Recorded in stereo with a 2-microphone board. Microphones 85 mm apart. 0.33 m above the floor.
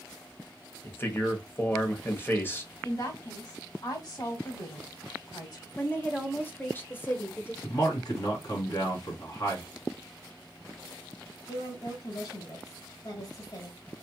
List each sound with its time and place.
0.8 s a man speaking: 25° left (ahead or behind), 1.1 m
2.8 s a woman speaking: 50° left (ahead or behind), 2.5 m
5.8 s a woman speaking: 25° left (ahead or behind), 1.1 m
7.6 s a man speaking: 55° left (ahead or behind), 2.5 m
11.5 s a woman speaking: 50° left (ahead or behind), 1.7 m